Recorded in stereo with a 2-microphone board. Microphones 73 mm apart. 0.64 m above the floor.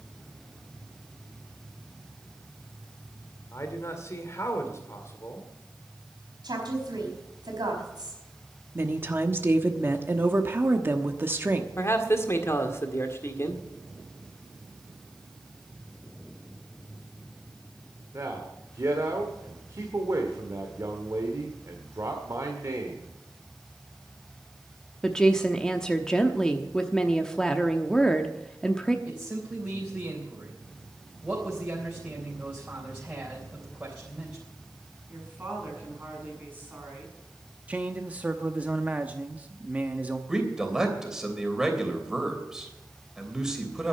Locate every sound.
3.5 s a man speaking: 40° left (ahead or behind), 2 m
6.4 s a woman speaking: 80° right, 5 m
8.8 s a woman speaking: 30° right (ahead or behind), 1.1 m
11.8 s a man speaking: 40° left (ahead or behind), 1.7 m
18.1 s a man speaking: 45° right (ahead or behind), 1.7 m
25.0 s a woman speaking: 10° left (ahead or behind), 0.9 m
29.1 s a man speaking: 20° right (ahead or behind), 3.5 m
35.1 s a woman speaking: 25° right (ahead or behind), 7 m
37.7 s a man speaking: 20° right (ahead or behind), 0.8 m
40.3 s a man speaking: 10° right (ahead or behind), 3 m